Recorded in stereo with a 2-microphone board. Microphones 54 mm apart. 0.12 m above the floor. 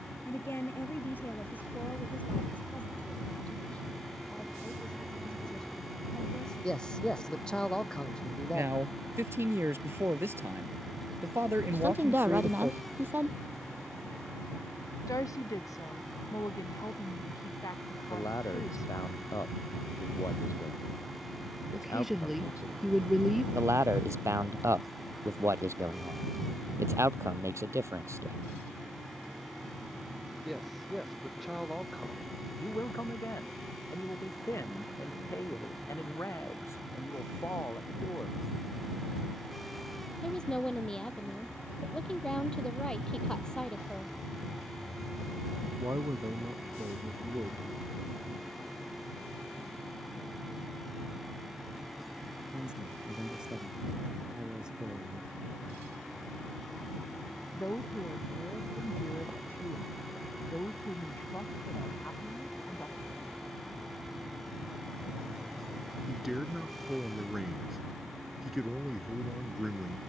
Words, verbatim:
And again, every detail of his quarrel with his wife had deep imagination. How Kate was put in that position, how desperate she Yes, was. yes, with child outcomes, we do that. Now, fifteen years before this time, the father, in Something walking there, through right, the Ned? fo- He said. Darcy did so, Mulligan helping him keep back the The flood of latter is his bound wrath. up with what is going on. Its outcome Occasionally, makes it he would relieve The latter is bound up with what is going on. Its outcome makes a difference, Daniel. Yes, yes, with child outcomes, you will come again, and you will be thin and pale and in rags, and you will fall at the doors. There was no one in the avenue, but looking round to the right, he caught sight of her. Why were they not filled with wood? Kinsman began to study Ella's burial. Those who are good and good are pure, those whom we trust with our happiness and our faith. He dared not pull on the reins. He could only hold on grimly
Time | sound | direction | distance
0.2 | a woman speaking | 45° left (ahead or behind) | ?
6.6 | a man speaking | 15° left (ahead or behind) | ?
8.5 | a man speaking | 45° right (ahead or behind) | ?
11.7 | a woman speaking | 35° right (ahead or behind) | ?
15.1 | a woman speaking | 75° left (ahead or behind) | ?
18.1 | a man speaking | 70° left (ahead or behind) | ?
21.8 | a woman speaking | 5° right (ahead or behind) | ?
23.6 | a man speaking | 55° right (ahead or behind) | ?
30.4 | a man speaking | centre (ahead or behind) | ?
32.6 | a man speaking | 50° left (ahead or behind) | ?
40.2 | a woman speaking | 15° left (ahead or behind) | ?
45.8 | a man speaking | 65° right (ahead or behind) | ?
52.5 | a man speaking | 15° right (ahead or behind) | ?
57.5 | a woman speaking | 35° left (ahead or behind) | ?
66.1 | a man speaking | 5° right (ahead or behind) | ?